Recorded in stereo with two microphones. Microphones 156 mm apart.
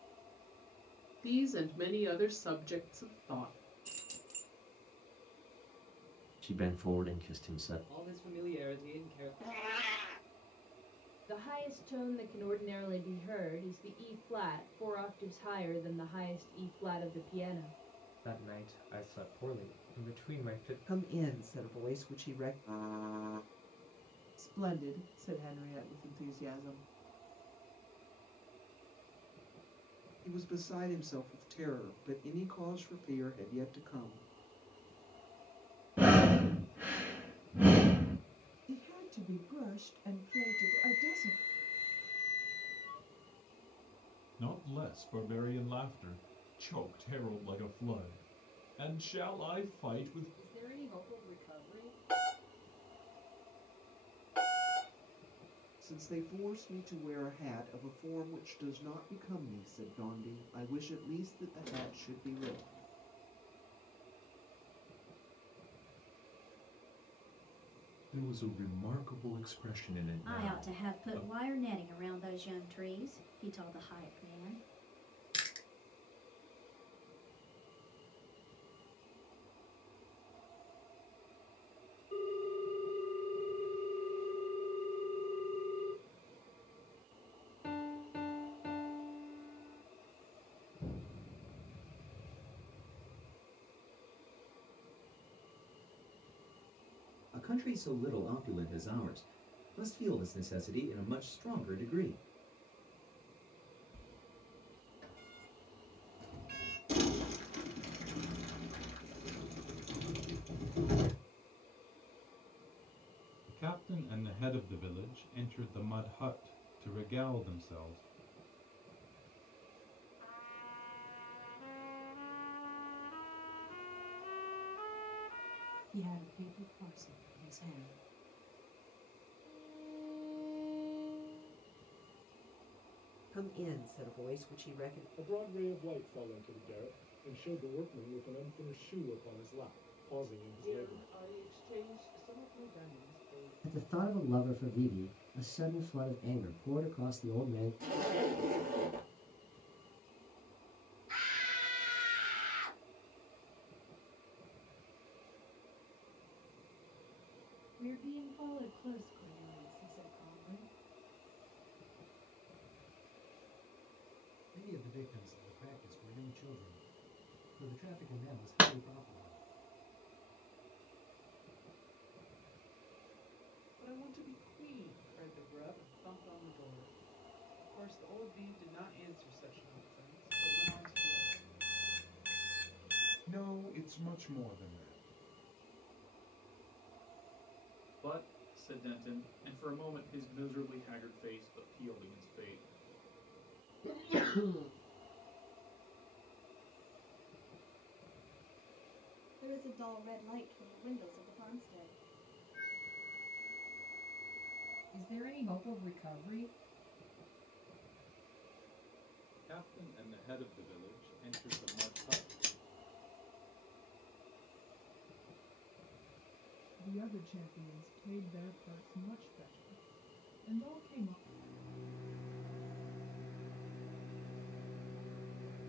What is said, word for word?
These and many other subjects of thought. She bent forward and kissed him sadly. All his familiarity and care. The highest tone that can ordinarily be heard is the E flat, four octaves higher than the highest E flat of the piano. That night I slept poorly, and between my fit- Come in, said a voice which he recognized. Splendid, said Henriette with enthusiasm. He was beside himself with terror, but any cause for fear had yet to come. It had to be brushed and plated a dozen. Not less barbarian laughter choked Harold like a flood. And shall I fight with... Is there any hope of recovery? Since they force me to wear a hat of a form which does not become me, said Gondy, I wish at least that the hat should be red. There was a remarkable expression in it now. I ought to have put uh, wire netting around those young trees, he told the hired man. A country so little opulent as ours must feel this necessity in a much stronger degree. The captain and the head of the village entered the mud hut to regale themselves. He had a paper parcel in his hand. Come in, said a voice which he reckoned. A broad ray of light fell into the garret and showed the workman with an unfinished shoe upon his lap, pausing in his Here, labor. I exchanged some of my diamonds for... At the thought of a lover for Vivi, a sudden flood of anger poured across the old man. We're being followed close, Cornelius, he said calmly. Many of the victims of the practice were young children, for the traffic in them was highly profitable. But I want to be queen, cried the grub and thumped on the door. Of course, the old bee did not answer such nonsense, but went on to yell. No, it's much more than that. But, said Denton, and for a moment his miserably haggard face appealed against fate. There is a dull red light from the windows of the farmstead. Is there any hope of recovery? The captain and the head of the village entered the mud hut. The other champions played their parts much better, and all came up.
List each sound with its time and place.
1.2 s a woman speaking: 20° right (ahead or behind), 1.4 m
3.9 s keys jangling: 50° right (ahead or behind), 1.8 m
6.4 s a man speaking: 5° right (ahead or behind), 1.5 m
7.9 s a man speaking: 40° right (ahead or behind), 1.3 m
9.4 s a cat meowing: centre (ahead or behind), 1.1 m
11.3 s a woman speaking: 10° left (ahead or behind), 2 m
18.2 s a man speaking: 25° left (ahead or behind), 1.6 m
20.9 s a woman speaking: 15° left (ahead or behind), 1.4 m
22.6 s typing on a keyboard: 10° right (ahead or behind), 1.5 m
24.4 s a woman speaking: 20° right (ahead or behind), 1.0 m
30.2 s a woman speaking: centre (ahead or behind), 1.7 m
36.0 s breathing: 10° right (ahead or behind), 1.0 m
38.7 s a woman speaking: 20° right (ahead or behind), 1.1 m
40.3 s a flute: 35° left (ahead or behind), 0.8 m
44.4 s a man speaking: 30° left (ahead or behind), 1.3 m
50.4 s a woman speaking: 30° left (ahead or behind), 2 m
52.1 s a doorbell: 10° left (ahead or behind), 2 m
55.8 s a woman speaking: 20° right (ahead or behind), 1.5 m
61.6 s a rattle: 5° left (ahead or behind), 1.5 m
68.1 s a man speaking: 25° left (ahead or behind), 1.5 m
70.2 s a woman speaking: centre (ahead or behind), 1.5 m
75.3 s chewing: 30° left (ahead or behind), 0.9 m
82.1 s a ringtone: 45° left (ahead or behind), 1.4 m
87.6 s a piano: 5° left (ahead or behind), 0.8 m
90.8 s an explosion: 25° left (ahead or behind), 1.0 m
97.3 s a man speaking: 20° right (ahead or behind), 2 m
103.9 s a sliding door: 75° right (ahead or behind), 0.9 m
106.9 s crumpling: 40° right (ahead or behind), 1.6 m
113.5 s a man speaking: 5° right (ahead or behind), 2.5 m
120.2 s a trumpet: 35° left (ahead or behind), 1.5 m
125.9 s a woman speaking: 20° right (ahead or behind), 1.2 m
129.4 s a violin: 25° left (ahead or behind), 2.5 m
133.3 s a woman speaking: 10° left (ahead or behind), 1.4 m
135.2 s a man speaking: 5° left (ahead or behind), 2 m
140.6 s a woman speaking: 30° right (ahead or behind), 2.5 m
143.6 s a man speaking: 20° left (ahead or behind), 1.7 m
147.8 s a zipper: 55° right (ahead or behind), 1.0 m
151.1 s a scream: 30° right (ahead or behind), 1.4 m
157.8 s a woman speaking: 30° right (ahead or behind), 1.8 m
164.5 s a man speaking: 5° left (ahead or behind), 2.5 m
168.6 s a clap: 10° right (ahead or behind), 0.9 m
173.8 s a woman speaking: centre (ahead or behind), 2.5 m
180.3 s an alarm clock: 10° right (ahead or behind), 0.5 m
183.3 s a man speaking: 10° right (ahead or behind), 2.5 m
188.0 s a man speaking: 20° left (ahead or behind), 1.9 m
193.8 s a sneeze: 30° left (ahead or behind), 2.5 m
199.4 s a woman speaking: 35° right (ahead or behind), 1.2 m
202.5 s a flute: 5° left (ahead or behind), 1.8 m
204.9 s a woman speaking: 35° left (ahead or behind), 2.5 m
209.3 s a man speaking: 5° left (ahead or behind), 1.6 m
211.3 s scissors: 5° right (ahead or behind), 1.1 m
216.8 s a woman speaking: 35° left (ahead or behind), 1.7 m
221.2 s a microwave: 20° left (ahead or behind), 0.9 m